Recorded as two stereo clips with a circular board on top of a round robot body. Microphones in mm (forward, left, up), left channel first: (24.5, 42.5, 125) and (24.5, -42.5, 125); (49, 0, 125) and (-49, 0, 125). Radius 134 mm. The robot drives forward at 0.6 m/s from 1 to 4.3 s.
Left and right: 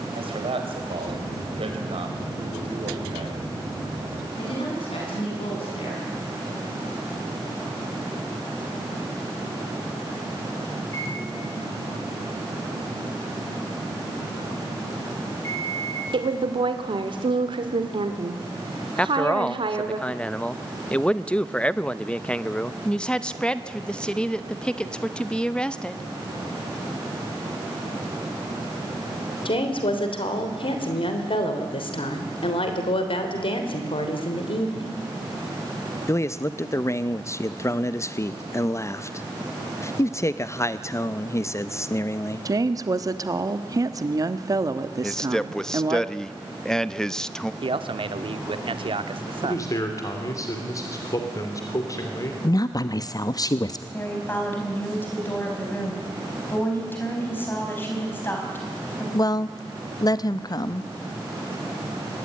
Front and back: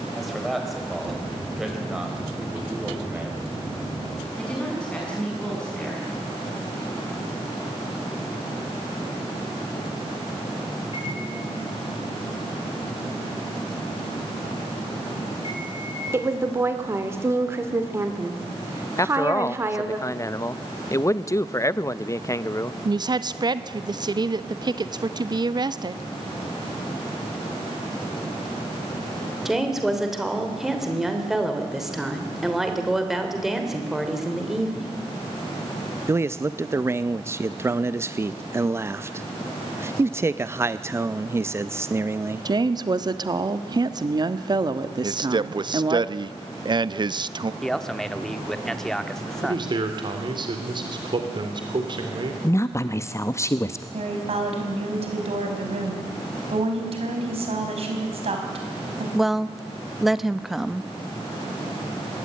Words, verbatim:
As for that, said Paul, dread you not, we will do what we may. We do not expect any gold there. It was the boy choir singing Christmas anthems. After higher all, said the kind animal, it wouldn't do for everyone to be a kangaroo. News had spread through the city that the pickets were to be arrested. James was a tall, handsome young fellow at this time, and liked to go about to dancing parties in the evening. Julius looked at the ring which she had thrown at his feet and laughed. You take a high tone, he said sneeringly. James was a tall, handsome young fellow at this his time. His step was and steady, and his tone... He also made a league with Antiochus the son. Who was there, Tommy? said Missus Plumpkins coaxingly. Not by myself, she whispered. Harry followed him and moved to the door of the room. But when he turned, he saw that she had stopped. Well, let him come.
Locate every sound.
0.1 s a man speaking: 90° right, 4 m; by 3.4 s 110° right, 4.5 m
4.4 s a woman speaking: 80° left, 8 m
10.9 s a microwave: 35° left, 6 m
16.1 s a woman speaking: 115° right, 1.9 m
19.0 s a man speaking: 25° left, 0.7 m
22.9 s a woman speaking: 165° left, 1.1 m
29.4 s a woman speaking: 95° left, 3.5 m
36.1 s a man speaking: 130° left, 0.7 m
42.5 s a woman speaking: 135° right, 1.2 m
45.0 s a man speaking: 170° left, 0.8 m
47.6 s a man speaking: 85° right, 1.6 m
49.4 s a man speaking: 140° left, 3 m
52.4 s a woman speaking: 55° left, 0.8 m
53.9 s a woman speaking: 160° left, 5 m
59.1 s a woman speaking: 95° left, 1.0 m